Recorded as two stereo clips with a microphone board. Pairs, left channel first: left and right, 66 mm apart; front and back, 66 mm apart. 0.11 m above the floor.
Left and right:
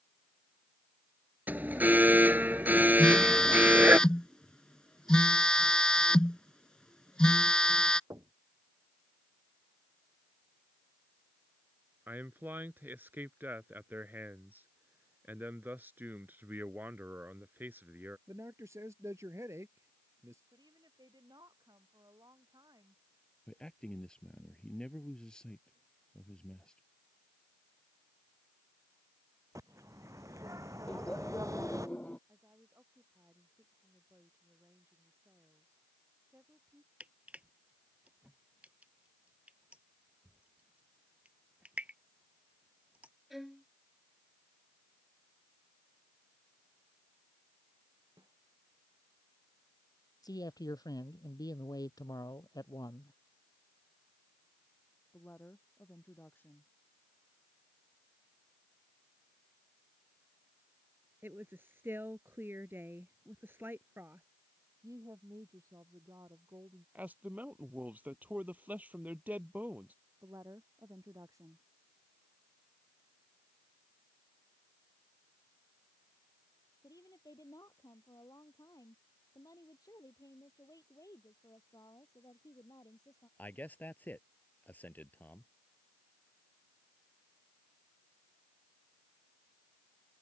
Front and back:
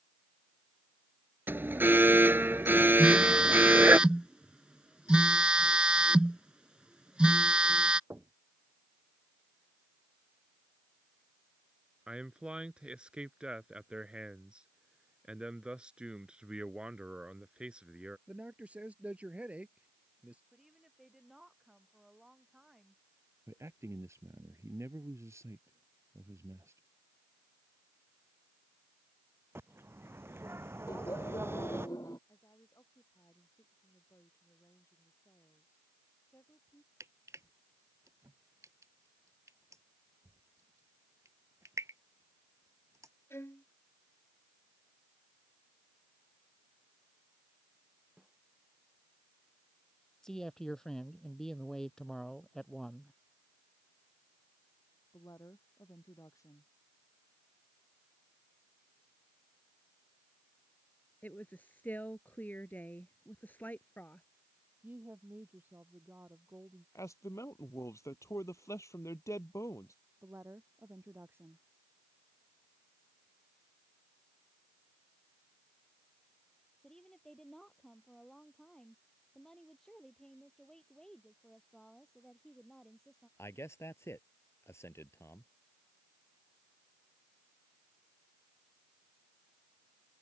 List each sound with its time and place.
1.5 s an alarm: 140° right
3.0 s a phone buzzing: 140° left
8.1 s knocking: 125° right
12.1 s a man speaking: 120° right
18.3 s a man speaking: 115° right
20.5 s a woman speaking: 95° right
23.5 s a man speaking: 160° left
29.6 s a bird: 130° right
30.9 s laughter: 20° left
32.3 s a woman speaking: 40° right
37.0 s crushing: 155° right
43.3 s a violin: 5° right
48.2 s a snare drum: 105° right
50.2 s a man speaking: 80° left
55.1 s a woman speaking: 30° left
61.2 s a woman speaking: 50° right
64.8 s a woman speaking: 120° right
67.0 s a man speaking: 30° right
70.2 s a woman speaking: 125° right
76.8 s a woman speaking: 80° left
83.4 s a man speaking: 30° left